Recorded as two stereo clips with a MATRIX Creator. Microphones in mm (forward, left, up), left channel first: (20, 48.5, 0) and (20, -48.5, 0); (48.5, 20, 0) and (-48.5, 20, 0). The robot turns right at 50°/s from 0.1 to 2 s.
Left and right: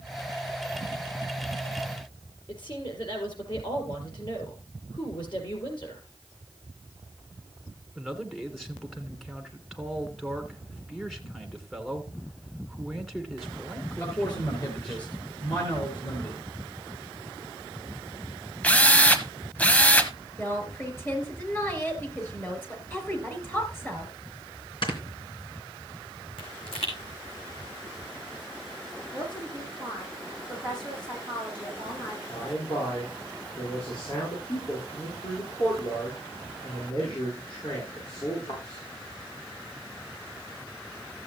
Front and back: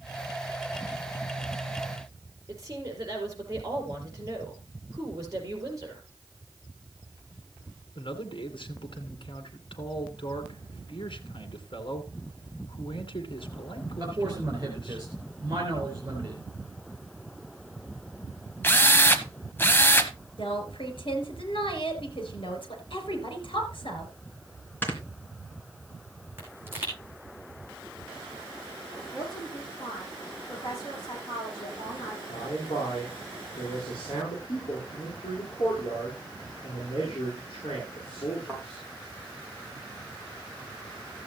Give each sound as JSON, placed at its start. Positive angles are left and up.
{"t": 2.5, "sound": "a woman speaking", "azimuth_deg": 125, "distance_m": 4.0}
{"t": 8.0, "sound": "a man speaking", "azimuth_deg": 5, "distance_m": 2.0}
{"t": 14.0, "sound": "a man speaking", "azimuth_deg": 130, "distance_m": 3.5}
{"t": 18.6, "sound": "a drill", "azimuth_deg": 35, "distance_m": 1.1}
{"t": 20.4, "sound": "a woman speaking", "azimuth_deg": 25, "distance_m": 4.0}
{"t": 24.8, "sound": "snoring", "azimuth_deg": 70, "distance_m": 3.0}
{"t": 26.4, "sound": "a pop", "azimuth_deg": 110, "distance_m": 4.5}
{"t": 29.1, "sound": "a woman speaking", "azimuth_deg": 50, "distance_m": 8.5}
{"t": 32.3, "sound": "a man speaking", "azimuth_deg": 45, "distance_m": 7.0}
{"t": 38.5, "sound": "a thud", "azimuth_deg": 80, "distance_m": 8.0}